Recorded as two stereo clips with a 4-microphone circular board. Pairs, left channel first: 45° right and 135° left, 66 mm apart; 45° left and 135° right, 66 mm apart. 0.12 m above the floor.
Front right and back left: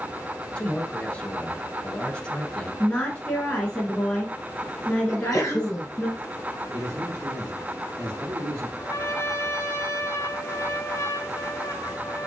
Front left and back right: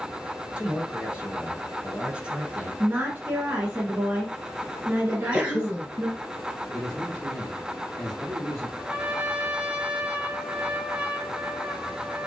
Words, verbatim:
Tomorrow perhaps you'll have a large tripod. Not fear I, said the boy. Neither darkness nor... It is not for me, as other reasons...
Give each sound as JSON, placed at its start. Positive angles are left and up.
{"t": 0.6, "sound": "a man speaking", "azimuth_deg": -90, "distance_m": 1.1}
{"t": 2.8, "sound": "a woman speaking", "azimuth_deg": -100, "distance_m": 1.4}
{"t": 5.1, "sound": "a sneeze", "azimuth_deg": -65, "distance_m": 3.5}
{"t": 6.7, "sound": "a man speaking", "azimuth_deg": 125, "distance_m": 2.0}
{"t": 8.8, "sound": "a trumpet", "azimuth_deg": -65, "distance_m": 1.0}